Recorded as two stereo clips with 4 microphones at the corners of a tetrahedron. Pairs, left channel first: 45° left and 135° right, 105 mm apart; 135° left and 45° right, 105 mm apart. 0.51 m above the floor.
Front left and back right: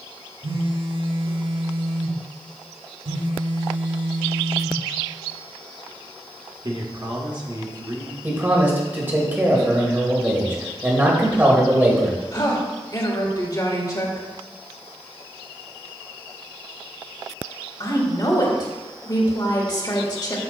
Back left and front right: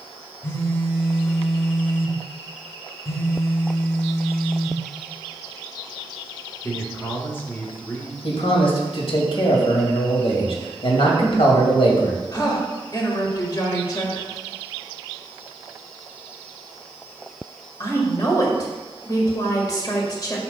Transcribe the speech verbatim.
Can you promise me three? He promised to take care of her in her old age and not compel her to labor. Ah, interrupted Johnny Chuck. I know it, replied Striped Chipmunk.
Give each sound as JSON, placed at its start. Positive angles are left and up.
{"t": 0.4, "sound": "a phone buzzing", "azimuth_deg": -165, "distance_m": 0.8}
{"t": 6.6, "sound": "a man speaking", "azimuth_deg": -165, "distance_m": 1.4}
{"t": 8.2, "sound": "a man speaking", "azimuth_deg": 155, "distance_m": 2.0}
{"t": 12.3, "sound": "a woman speaking", "azimuth_deg": 90, "distance_m": 1.8}
{"t": 17.8, "sound": "a woman speaking", "azimuth_deg": 90, "distance_m": 1.8}